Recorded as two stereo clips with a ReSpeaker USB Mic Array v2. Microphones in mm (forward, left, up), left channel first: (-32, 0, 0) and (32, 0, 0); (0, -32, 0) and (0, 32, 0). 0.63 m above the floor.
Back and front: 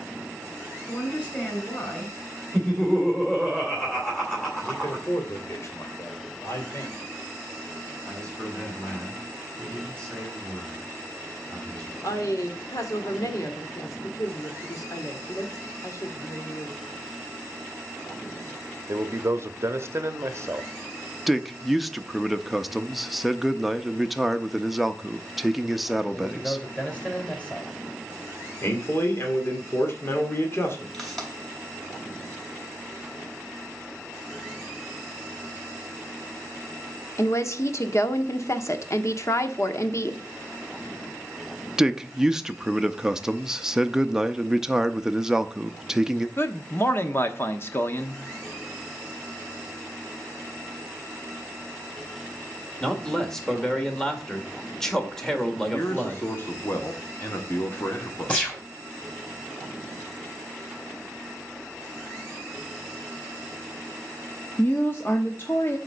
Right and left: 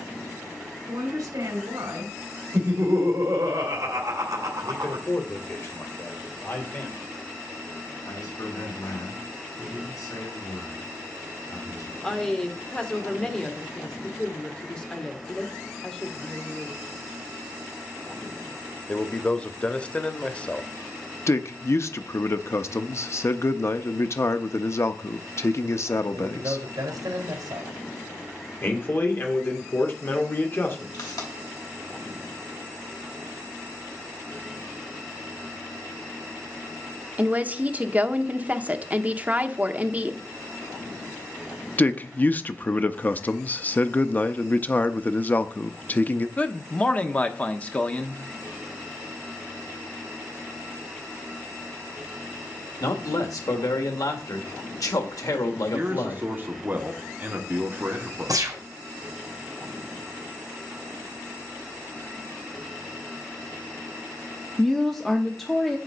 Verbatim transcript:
To understand why. We can afford litigation like that, I think. As for that man, he didn't say a word. I pass over many other things to the children of these islands, lest I should weary you. They will be those of Denniston and myself. Dick, used to primitive customs, said good night and retired within his alcove, taking his saddlebags. Those of Denniston and myself. Painfully and with enforced mental readjustment. And was he to go and confess it, and be tried for it, and be... Dick, used to primitive customs, said good night and retired within his alcove, taking it... Good morning, my fine scullion. Not less barbarian laughter, choked Harold like Here a flood. Here is a source of wealth and a field for enterprise. Mules are notorious.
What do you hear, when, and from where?
0.9 s a woman speaking: 115° left, 4 m
2.5 s laughter: 105° left, 2.5 m
4.6 s a man speaking: 140° right, 3 m
8.1 s a man speaking: 100° right, 5.5 m
12.0 s a woman speaking: 165° right, 1.9 m
18.9 s a man speaking: 25° right, 0.9 m
21.3 s a man speaking: 85° right, 0.7 m
26.1 s a man speaking: 110° left, 3 m
28.6 s a man speaking: 135° right, 2 m
30.9 s a pop: 95° right, 3.5 m
37.2 s a woman speaking: 150° left, 1.0 m
41.8 s a man speaking: 70° right, 0.6 m
46.4 s a man speaking: 150° right, 1.0 m
52.8 s a man speaking: 95° right, 1.9 m
55.7 s a man speaking: 140° left, 1.8 m
58.3 s a gunshot: 110° left, 3.5 m
64.6 s a woman speaking: 175° right, 1.2 m